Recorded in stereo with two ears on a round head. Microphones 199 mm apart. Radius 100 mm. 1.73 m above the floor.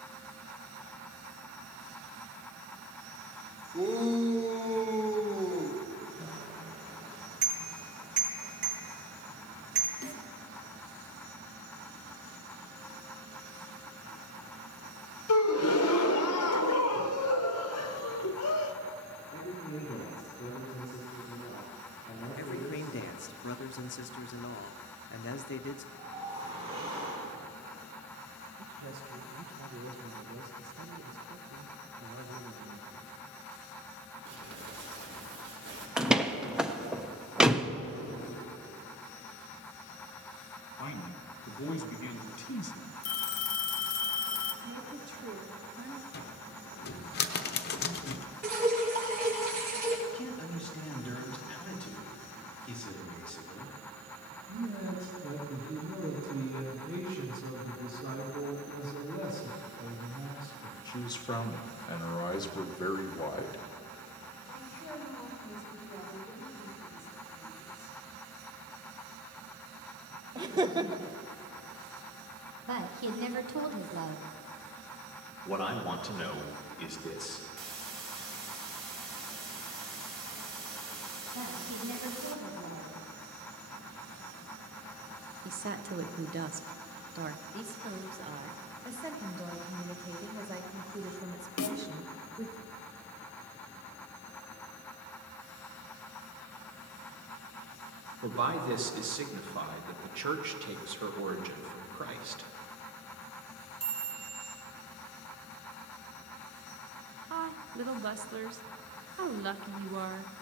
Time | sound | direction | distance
3.7 | a shout | 25° right (ahead or behind) | 1.4 m
6.2 | a bicycle bell | 40° right (ahead or behind) | 6 m
10.0 | a snare drum | 60° right (ahead or behind) | 1.4 m
15.3 | a gasp | 75° left (ahead or behind) | 0.8 m
19.3 | a man speaking | 35° left (ahead or behind) | 4 m
22.4 | a man speaking | 55° left (ahead or behind) | 0.7 m
25.9 | a whoosh | 30° right (ahead or behind) | 6.5 m
28.6 | a man speaking | 75° right (ahead or behind) | 1.5 m
34.2 | crumpling | 75° right (ahead or behind) | 4.5 m
36.0 | a door slam | 5° right (ahead or behind) | 0.7 m
40.8 | a man speaking | 55° left (ahead or behind) | 1.6 m
43.0 | a phone ringing | 45° left (ahead or behind) | 1.1 m
44.6 | a woman speaking | 50° right (ahead or behind) | 2 m
46.1 | a cupboard door | 45° left (ahead or behind) | 0.8 m
48.4 | dripping | 45° right (ahead or behind) | 5 m
50.1 | a man speaking | 5° left (ahead or behind) | 3 m
54.5 | a man speaking | 40° right (ahead or behind) | 2.5 m
60.9 | a man speaking | 20° left (ahead or behind) | 1.3 m
64.5 | a woman speaking | 15° left (ahead or behind) | 5 m
70.3 | laughter | 20° right (ahead or behind) | 0.7 m
72.7 | a woman speaking | 70° right (ahead or behind) | 0.9 m
75.5 | a man speaking | centre (ahead or behind) | 1.5 m
77.6 | a hiss | 25° right (ahead or behind) | 3 m
81.3 | a woman speaking | 85° right | 2.5 m
85.5 | a woman speaking | 40° right (ahead or behind) | 0.8 m
87.5 | a woman speaking | 30° right (ahead or behind) | 1.2 m
88.8 | a woman speaking | 15° right (ahead or behind) | 1.7 m
91.6 | a snare drum | 70° left (ahead or behind) | 1.0 m
98.2 | a man speaking | 60° right (ahead or behind) | 1.6 m
103.8 | a chime | 40° right (ahead or behind) | 5 m
107.3 | a woman speaking | 55° right (ahead or behind) | 0.6 m